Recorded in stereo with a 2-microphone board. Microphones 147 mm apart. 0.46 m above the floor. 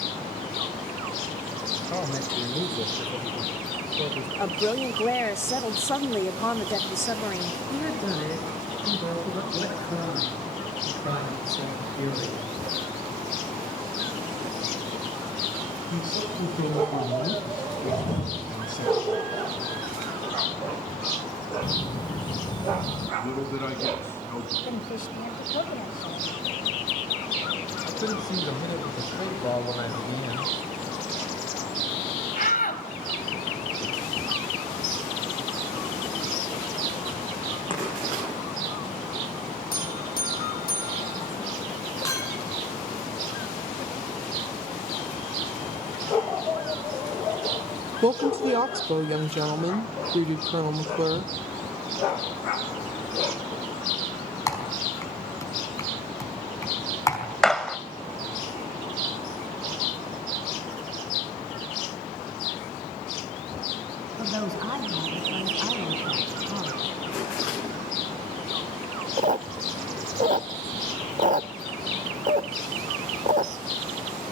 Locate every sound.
1.9 s a man speaking: 20° left (ahead or behind), 2.5 m; by 4.3 s 55° right (ahead or behind), 2.5 m
4.4 s a woman speaking: 20° left (ahead or behind), 0.7 m
7.7 s a woman speaking: 10° left (ahead or behind), 6 m
9.5 s a man speaking: 25° left (ahead or behind), 9.5 m
15.9 s a man speaking: 65° left (ahead or behind), 5 m
17.9 s a whoosh: 45° left (ahead or behind), 1.6 m
21.6 s a bird: 30° left (ahead or behind), 0.5 m
23.2 s a man speaking: 15° left (ahead or behind), 3.5 m
24.6 s a woman speaking: 65° left (ahead or behind), 2.0 m
27.9 s a man speaking: 30° left (ahead or behind), 2 m
32.4 s a shout: 65° left (ahead or behind), 2.5 m
37.7 s chopping: 35° left (ahead or behind), 9 m
39.7 s a buzzer: 80° left, 4.5 m
42.0 s a clink: 20° left (ahead or behind), 3.5 m
48.0 s a woman speaking: 40° right (ahead or behind), 1.0 m
54.5 s typing on a keyboard: 20° left (ahead or behind), 4.5 m
57.4 s a gunshot: 5° left (ahead or behind), 1.6 m
64.2 s a woman speaking: 25° right (ahead or behind), 4 m
69.2 s a squeak: 60° right (ahead or behind), 0.6 m